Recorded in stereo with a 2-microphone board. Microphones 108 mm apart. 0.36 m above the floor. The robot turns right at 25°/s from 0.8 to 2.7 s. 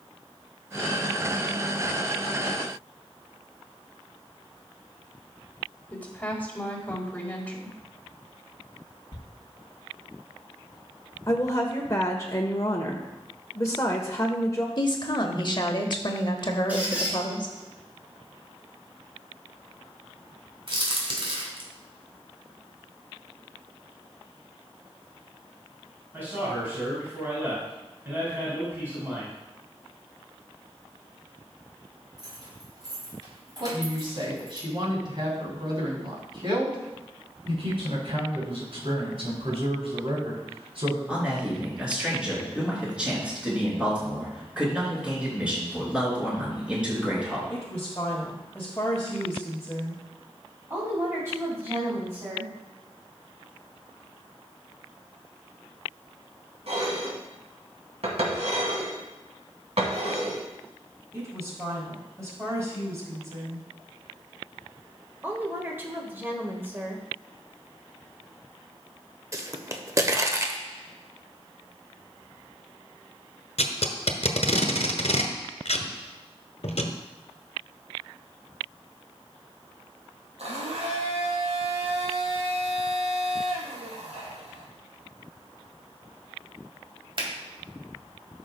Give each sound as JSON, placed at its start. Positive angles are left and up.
{"t": 5.9, "sound": "a woman speaking", "side_deg": 15, "distance_m": 1.8}
{"t": 9.1, "sound": "a thud", "side_deg": 55, "distance_m": 0.7}
{"t": 11.3, "sound": "a woman speaking", "side_deg": 30, "distance_m": 0.8}
{"t": 14.8, "sound": "a woman speaking", "side_deg": 45, "distance_m": 1.1}
{"t": 16.7, "sound": "a squeak", "side_deg": -15, "distance_m": 3.5}
{"t": 20.7, "sound": "a crack", "side_deg": -60, "distance_m": 2.5}
{"t": 26.1, "sound": "a man speaking", "side_deg": -20, "distance_m": 3.5}
{"t": 32.2, "sound": "keys jangling", "side_deg": -40, "distance_m": 4.0}
{"t": 33.6, "sound": "a woman speaking", "side_deg": -50, "distance_m": 3.0}
{"t": 37.5, "sound": "a man speaking", "side_deg": -60, "distance_m": 4.0}
{"t": 41.1, "sound": "a man speaking", "side_deg": -10, "distance_m": 4.0}
{"t": 47.5, "sound": "a woman speaking", "side_deg": 25, "distance_m": 1.6}
{"t": 50.7, "sound": "a woman speaking", "side_deg": -30, "distance_m": 2.5}
{"t": 56.7, "sound": "dishes clattering", "side_deg": -70, "distance_m": 2.0}
{"t": 61.1, "sound": "a woman speaking", "side_deg": -30, "distance_m": 4.5}
{"t": 65.2, "sound": "a woman speaking", "side_deg": -20, "distance_m": 1.1}
{"t": 69.3, "sound": "a pop", "side_deg": -30, "distance_m": 0.8}
{"t": 73.6, "sound": "tape being pulled", "side_deg": 80, "distance_m": 1.0}
{"t": 80.4, "sound": "a blender", "side_deg": -75, "distance_m": 2.5}
{"t": 87.2, "sound": "a finger snap", "side_deg": -55, "distance_m": 2.0}